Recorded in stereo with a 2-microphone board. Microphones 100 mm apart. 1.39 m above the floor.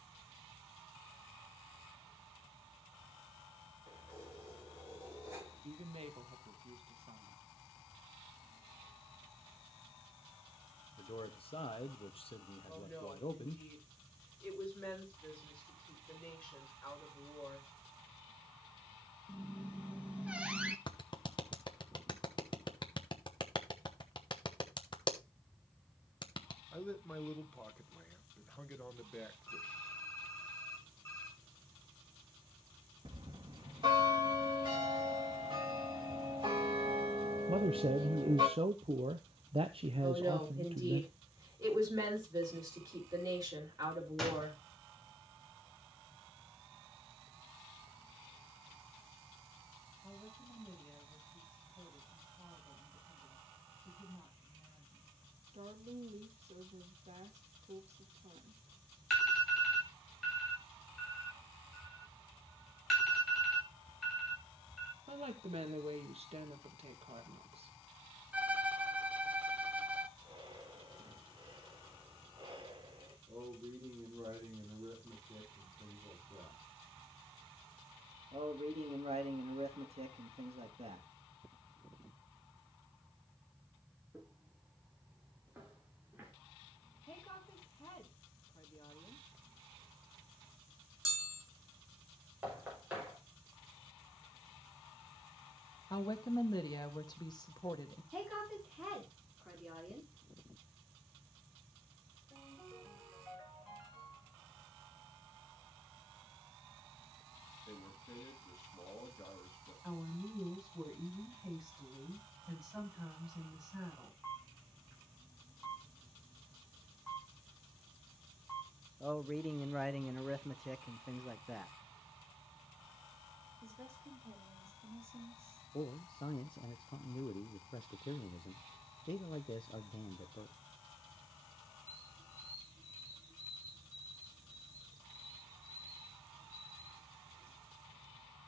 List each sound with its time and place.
3.9 s keys jangling: 20° right (ahead or behind), 5.5 m
5.6 s a woman speaking: 70° right (ahead or behind), 1.3 m
11.0 s a man speaking: 60° left (ahead or behind), 1.3 m
12.7 s a woman speaking: 15° left (ahead or behind), 5.5 m
19.3 s a squeak: 10° right (ahead or behind), 1.0 m
20.9 s a clap: 45° left (ahead or behind), 1.1 m
26.7 s a man speaking: 10° left (ahead or behind), 1.1 m
29.5 s typing on a keyboard: 25° left (ahead or behind), 6 m
33.0 s a bell: 50° right (ahead or behind), 2.0 m
37.5 s a man speaking: 60° right (ahead or behind), 0.6 m
40.0 s a woman speaking: 30° right (ahead or behind), 4.5 m
44.2 s a door slam: centre (ahead or behind), 4 m
50.0 s a woman speaking: 15° left (ahead or behind), 9.5 m
55.5 s a woman speaking: 85° right, 2 m
59.1 s an alarm: 5° left (ahead or behind), 9 m
65.1 s a woman speaking: 75° right (ahead or behind), 1.9 m
68.3 s a violin: 15° right (ahead or behind), 0.6 m
70.2 s breathing: 50° right (ahead or behind), 2 m
73.3 s a man speaking: 35° right (ahead or behind), 4.5 m
78.3 s a man speaking: 75° right (ahead or behind), 2.5 m
84.1 s footsteps: 5° right (ahead or behind), 6.5 m; by 86.3 s 15° right (ahead or behind), 8.5 m
87.1 s a woman speaking: 35° left (ahead or behind), 1.8 m
91.0 s a chime: 30° left (ahead or behind), 4.5 m
92.4 s knocking: 15° right (ahead or behind), 5.5 m
95.9 s a woman speaking: 40° left (ahead or behind), 1.4 m
98.1 s a woman speaking: 5° right (ahead or behind), 4 m
102.3 s a ringtone: centre (ahead or behind), 10 m
107.7 s a man speaking: 35° left (ahead or behind), 2.5 m
109.8 s a woman speaking: 5° right (ahead or behind), 7.5 m
114.2 s a camera shutter: centre (ahead or behind), 8.5 m
119.0 s a man speaking: centre (ahead or behind), 0.5 m
123.6 s a woman speaking: 25° right (ahead or behind), 3.5 m
125.7 s a man speaking: 50° left (ahead or behind), 0.7 m
131.9 s a squeak: 25° right (ahead or behind), 6 m